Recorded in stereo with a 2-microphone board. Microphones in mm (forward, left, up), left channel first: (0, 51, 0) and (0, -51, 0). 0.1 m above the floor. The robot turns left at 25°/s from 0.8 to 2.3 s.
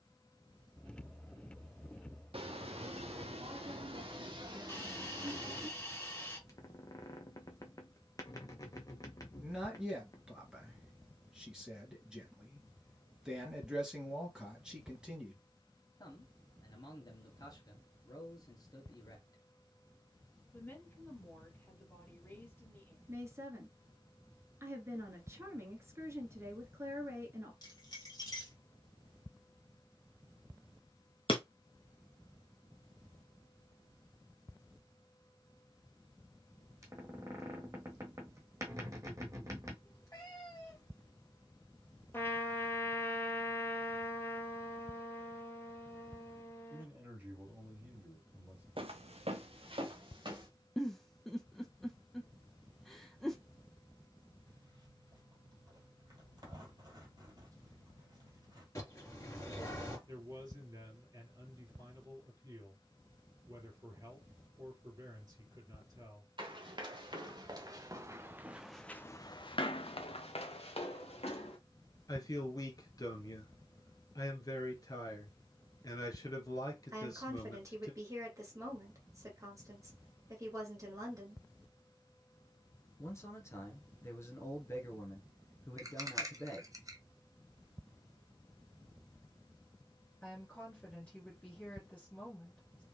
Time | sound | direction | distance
2.3 | footsteps | 70° right (ahead or behind) | 1.0 m
4.7 | a hiss | 30° left (ahead or behind) | 2.5 m
6.5 | a squeak | 35° left (ahead or behind) | 0.9 m
9.4 | a man speaking | 10° right (ahead or behind) | 1.5 m
16.0 | a man speaking | 40° left (ahead or behind) | 1.6 m
20.5 | a woman speaking | 25° left (ahead or behind) | 3 m
23.1 | a woman speaking | 25° right (ahead or behind) | 1.2 m
27.6 | keys jangling | 40° left (ahead or behind) | 1.6 m
31.3 | breaking glass | 65° left (ahead or behind) | 1.2 m
36.8 | a squeak | 35° right (ahead or behind) | 1.4 m
39.9 | a cat meowing | 35° left (ahead or behind) | 1.8 m
42.1 | a trumpet | 20° left (ahead or behind) | 1.0 m
46.7 | a man speaking | 15° right (ahead or behind) | 2.5 m
48.8 | footsteps | 60° right (ahead or behind) | 0.6 m
50.8 | a giggle | centre (ahead or behind) | 0.8 m
54.5 | a zipper | 40° right (ahead or behind) | 2 m
58.8 | a bird | 30° left (ahead or behind) | 2 m
60.1 | a man speaking | 40° right (ahead or behind) | 2.5 m
66.4 | running footsteps | 50° right (ahead or behind) | 1.6 m
72.1 | a man speaking | 40° left (ahead or behind) | 1.4 m
76.9 | a woman speaking | 30° right (ahead or behind) | 1.9 m
83.0 | a man speaking | 30° left (ahead or behind) | 1.3 m
85.8 | a rattle | 35° right (ahead or behind) | 0.8 m
90.2 | a woman speaking | 15° left (ahead or behind) | 1.7 m